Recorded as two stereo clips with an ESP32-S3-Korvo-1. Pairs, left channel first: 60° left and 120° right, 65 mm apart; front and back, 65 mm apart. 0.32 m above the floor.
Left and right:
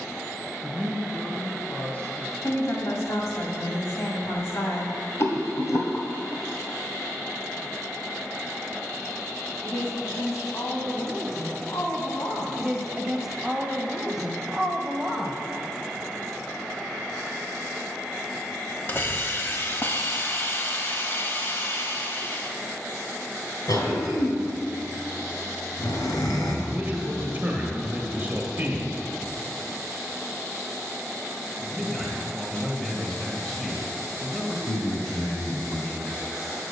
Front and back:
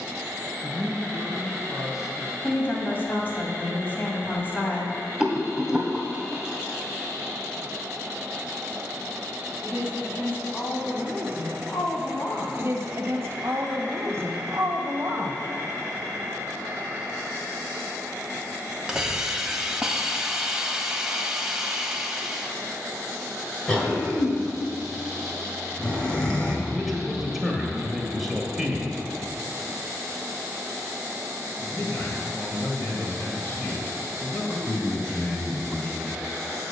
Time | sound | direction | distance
0.6 | a man speaking | 5° left | 2 m
2.4 | a woman speaking | 50° left | 2.0 m
5.2 | a rattle | 95° left | 1.7 m
9.6 | a woman speaking | 45° left | 2.0 m
12.6 | a woman speaking | 155° left | 1.3 m
18.9 | a hiss | 100° left | 0.8 m
23.7 | a cough | 65° left | 3.5 m
26.7 | a man speaking | 95° right | 1.6 m
31.6 | a man speaking | 20° right | 1.8 m
34.7 | a man speaking | 80° left | 3.5 m